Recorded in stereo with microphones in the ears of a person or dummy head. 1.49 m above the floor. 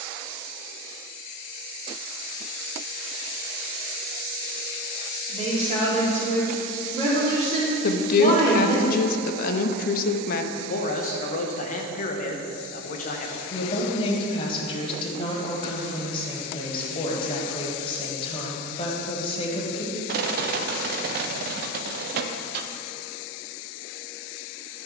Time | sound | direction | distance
5.3 | a woman speaking | 50° right (ahead or behind) | 3 m
7.8 | a woman speaking | 55° left (ahead or behind) | 0.7 m
10.5 | a man speaking | 50° left (ahead or behind) | 0.9 m
13.5 | a woman speaking | 30° left (ahead or behind) | 1.4 m
20.1 | a rattle | 60° right (ahead or behind) | 0.6 m